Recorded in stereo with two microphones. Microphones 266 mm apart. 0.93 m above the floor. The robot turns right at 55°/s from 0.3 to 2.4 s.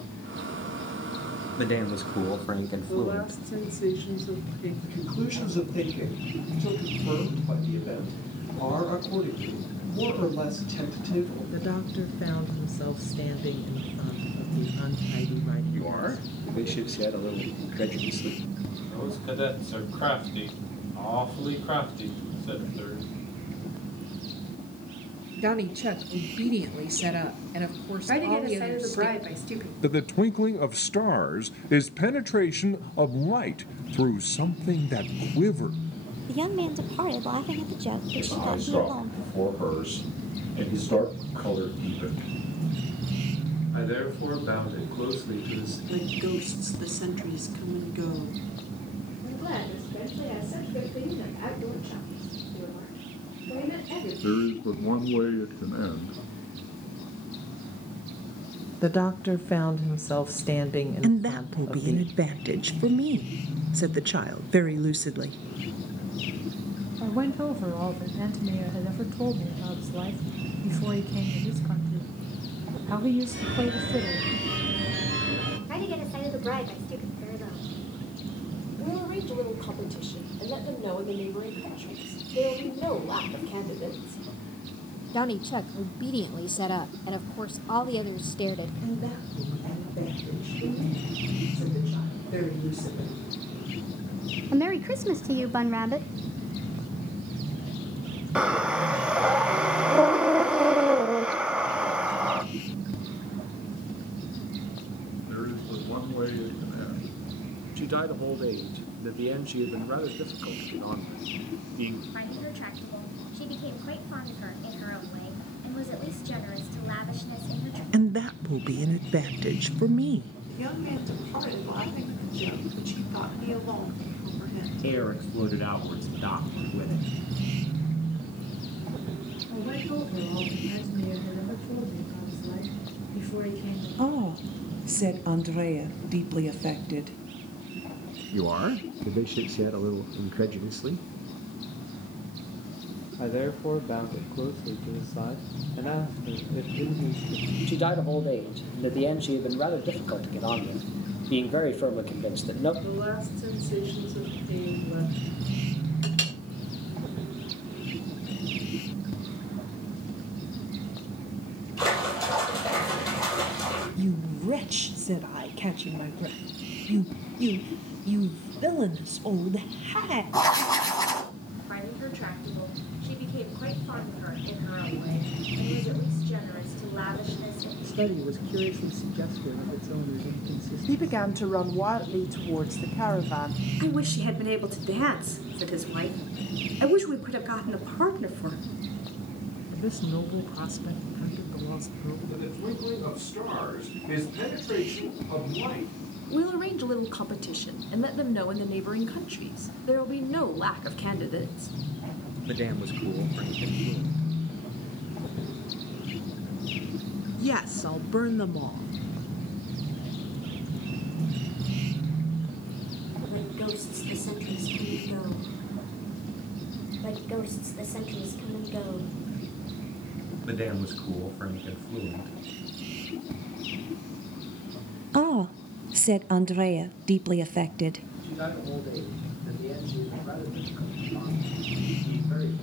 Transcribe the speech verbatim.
The dam was cool, frank, and fluent. The last sensations of Peking. The conclusions of Peking, until confirmed by the event, are accordingly more or less tentative. The doctor found himself standing in front of the untidy writing. You are? Bishop said a little incredulously. Those cadets are crafty. Awfully crafty, said a third. Donnie Chuck obediently set up, and of course, try to get a sight of the bride by stooping. That the twinkling of stars is penetration of light through something that quivered. The young man departed, laughing at the joke, which she thought he alone. Before hers, and his dark color deepened. I therefore bounded closely to the sea. Like ghosts, the centuries come and go. I'm glad Miss Benchley has such good opinion of outdoor chums, he remarked. There is but one way it can end. The doctor found himself standing in and front of And that will be an advantage for me, said the child very lucidly. I went over all that Antomir had ever told me about his life before he came to this country. How he used to play the fiddle. Try to get a sight of the bride by stooping very low. We'll arrange a little competition and let them know in the neighboring countries. There will be no lack of candidates. Donnie Chuck obediently set up, and of course all the others stared at him. And that will be an advantage for me, said the child very lucidly. A Merry Christmas to you, Bun Rabbit. There is but one way it can end. She died of old age, and at the end she had been rather difficult to get on with. Being frank and retractable, she became quite fond of her in her own way, and was at least generous to lavishness in her treatment. And that will be an advantage for me. The young man departed, laughing at the joke, which he thought he alone could comprehend. Air exploded outwards, the doctor with it. I went over all that Antomir had ever told me about his life before he came to... Oh, said Andrea, deeply affected. You are? The bishop said a little incredulously. I therefore bounded closely to his side and asked her if in his... She died of old age, and at the end she had been rather difficult to get on with, being very firmly convinced that no... The last sensations of pain left. You wretch, said I, catching my breath. You, you, you villainous old hag. Finding her tractable, she became quite fond of her in her own way, and was at least generous to lavishness. The study was curiously suggestive of its owner's inconsistency. He began to run wildly towards the caravan. I wish she had been able to dance, said his wife. I wish we could have gotten a partner for her. This noble prospect hunted the lost pearl. The twinkling of stars is penetration of light. We'll arrange a little competition and let them know in the neighboring countries. There will be no lack of candidates. The dam was cool, frank, and fluent. Yes, I'll burn them all. Like ghosts, the centuries come and go. Like ghosts, the centuries come and go. The dam was cool, frank, and fluent. Oh, said Andrea, deeply affected. She died of old age, and the end she was rather difficult to find. Very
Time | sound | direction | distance
1.6 | a man speaking | 115° left | 1.7 m
2.9 | a woman speaking | 45° left (ahead or behind) | 1.9 m
4.8 | a man speaking | 30° left (ahead or behind) | 7.5 m
11.5 | a woman speaking | 50° left (ahead or behind) | 0.8 m
15.7 | a man speaking | 35° left (ahead or behind) | 2 m
18.9 | a man speaking | 20° left (ahead or behind) | 6 m
25.4 | a woman speaking | 35° right (ahead or behind) | 1.2 m
28.1 | a woman speaking | 40° right (ahead or behind) | 2.5 m
29.8 | a man speaking | 40° left (ahead or behind) | 0.5 m
36.3 | a woman speaking | 20° right (ahead or behind) | 0.5 m
38.2 | a man speaking | 25° left (ahead or behind) | 6.5 m
43.7 | a man speaking | 60° left (ahead or behind) | 6 m
45.9 | a woman speaking | 70° right (ahead or behind) | 2 m
49.2 | a woman speaking | 30° left (ahead or behind) | 4 m
54.2 | a man speaking | 60° left (ahead or behind) | 0.8 m
58.8 | a woman speaking | 10° left (ahead or behind) | 0.8 m
61.0 | a woman speaking | 45° right (ahead or behind) | 0.6 m
67.0 | a woman speaking | 10° right (ahead or behind) | 1.4 m
73.2 | a phone ringing | 45° right (ahead or behind) | 1.3 m
75.7 | a woman speaking | 5° left (ahead or behind) | 4.5 m
78.8 | a woman speaking | 20° left (ahead or behind) | 4 m
85.1 | a woman speaking | 20° left (ahead or behind) | 0.5 m
88.8 | a woman speaking | 40° left (ahead or behind) | 4.5 m
94.5 | a woman speaking | 10° right (ahead or behind) | 0.6 m
98.3 | breathing | 5° right (ahead or behind) | 1.1 m
105.3 | a man speaking | 70° left (ahead or behind) | 4 m
107.8 | a man speaking | 75° right (ahead or behind) | 0.9 m
112.1 | a woman speaking | 55° left (ahead or behind) | 2.0 m
117.9 | a woman speaking | 50° right (ahead or behind) | 0.5 m
120.5 | a woman speaking | 75° left (ahead or behind) | 3.5 m
124.8 | a man speaking | 70° left (ahead or behind) | 1.4 m
129.5 | a woman speaking | 50° left (ahead or behind) | 9 m
134.0 | a woman speaking | 35° right (ahead or behind) | 1.2 m
138.3 | a man speaking | 65° right (ahead or behind) | 0.6 m
143.2 | a man speaking | 25° left (ahead or behind) | 0.9 m
147.7 | a man speaking | 20° left (ahead or behind) | 1.6 m
152.8 | a woman speaking | 60° right (ahead or behind) | 3 m
156.0 | a clink | 45° right (ahead or behind) | 1.7 m
161.8 | a splash | 15° left (ahead or behind) | 8 m
164.0 | a woman speaking | 25° right (ahead or behind) | 1.2 m
170.3 | writing | 15° left (ahead or behind) | 3 m
171.7 | a woman speaking | 70° left (ahead or behind) | 4 m
177.8 | a man speaking | 55° right (ahead or behind) | 0.7 m
180.9 | a woman speaking | 10° left (ahead or behind) | 1.5 m
183.8 | a woman speaking | 55° right (ahead or behind) | 1.9 m
189.7 | a woman speaking | 65° left (ahead or behind) | 0.9 m
192.3 | a man speaking | 45° left (ahead or behind) | 10 m
196.3 | a woman speaking | 60° left (ahead or behind) | 1.3 m
202.5 | a man speaking | 45° right (ahead or behind) | 1.3 m
207.4 | a woman speaking | 60° left (ahead or behind) | 0.6 m
213.3 | a woman speaking | 80° left | 4.5 m
217.0 | a woman speaking | 5° left (ahead or behind) | 5.5 m
220.4 | a man speaking | 5° right (ahead or behind) | 5 m
225.1 | a woman speaking | 30° right (ahead or behind) | 0.5 m
228.2 | a man speaking | 15° left (ahead or behind) | 10 m